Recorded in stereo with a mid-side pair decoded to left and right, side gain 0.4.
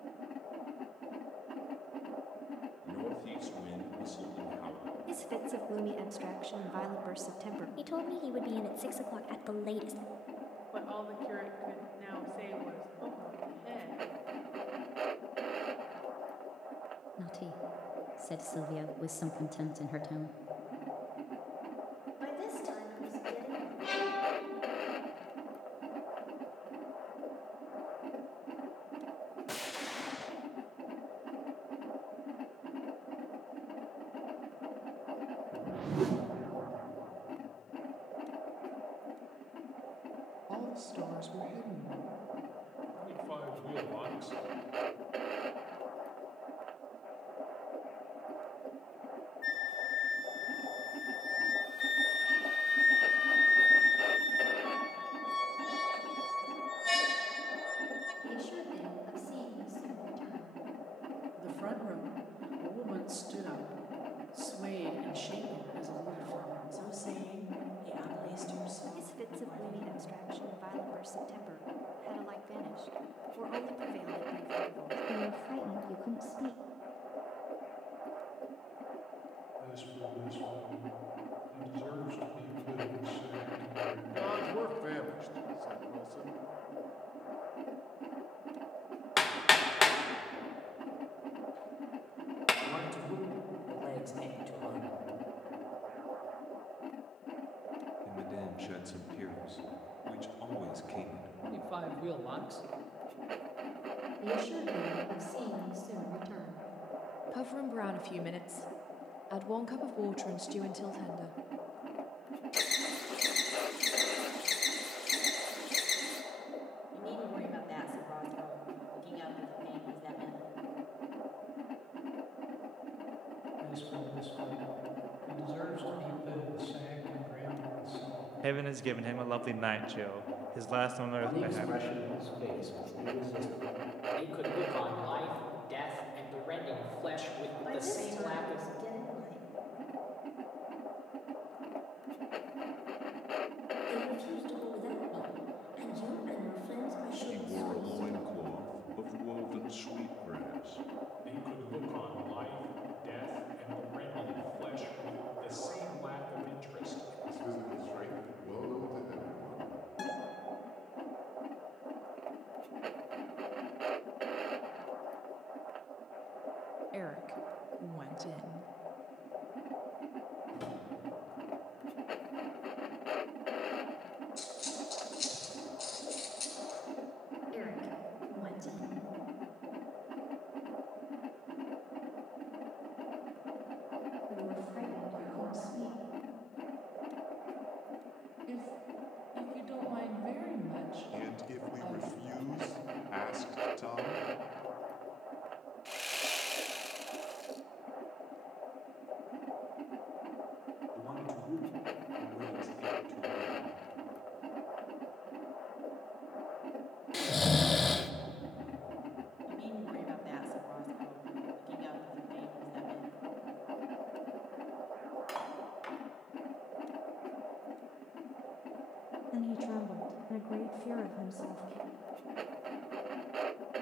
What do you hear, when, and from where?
2.8 s a man speaking: 45° left, 1.8 m
5.1 s a woman speaking: 60° right, 1.1 m
7.8 s a woman speaking: 40° left, 1.2 m
10.7 s a woman speaking: 15° right, 2.5 m
17.2 s a woman speaking: 30° left, 0.7 m
22.2 s a woman speaking: 50° left, 5.5 m
23.8 s a violin: 55° left, 3.5 m
29.5 s an explosion: 15° left, 0.6 m
35.5 s a whoosh: 55° right, 0.9 m
40.5 s a woman speaking: 65° right, 1.5 m
43.0 s a man speaking: 5° right, 2.5 m
49.4 s a flute: 50° left, 1.6 m
54.6 s a squeak: 20° left, 1.7 m
58.2 s a woman speaking: 60° left, 4 m
61.4 s a woman speaking: 55° right, 2 m
66.7 s a woman speaking: 50° left, 3.5 m
69.0 s a woman speaking: 40° right, 1.0 m
75.1 s a woman speaking: 20° left, 0.8 m
79.6 s a man speaking: 35° left, 5 m
84.1 s a man speaking: 20° left, 2 m
89.2 s hammering: 40° left, 1.7 m
92.6 s a man speaking: 35° left, 4.5 m
98.0 s a man speaking: 25° left, 2 m
101.4 s a man speaking: 35° right, 1.7 m
104.2 s a woman speaking: 45° right, 2.5 m
107.3 s a woman speaking: 40° left, 0.7 m
112.5 s an alarm: 55° left, 2.0 m
116.9 s a woman speaking: 35° left, 4 m
123.6 s a man speaking: 30° left, 6 m
128.4 s a man speaking: 60° right, 0.6 m
131.1 s a man speaking: 70° left, 3.5 m
134.1 s a man speaking: 50° left, 5 m
137.6 s a woman speaking: 35° left, 4 m
143.8 s a woman speaking: 70° left, 4 m
147.3 s a man speaking: 55° left, 1.5 m
151.2 s a man speaking: 40° left, 5.5 m
157.3 s a man speaking: 65° left, 4.5 m
160.0 s a guitar: 50° left, 2.5 m
166.9 s a woman speaking: 20° right, 0.7 m
170.5 s a drawer: 20° left, 3.5 m
174.4 s a dropped coin: 55° left, 4.5 m
177.5 s a woman speaking: 30° left, 6 m
184.3 s a woman speaking: 50° left, 4 m
188.5 s a woman speaking: 50° right, 2.5 m
191.1 s a man speaking: 50° left, 1.6 m
195.8 s sawing: straight ahead, 0.6 m
200.9 s a man speaking: 10° left, 3 m
207.1 s snoring: 30° left, 0.8 m
209.5 s a woman speaking: 10° left, 3.5 m
215.3 s cutlery clinking: 10° left, 2.0 m
219.3 s a woman speaking: 50° left, 0.7 m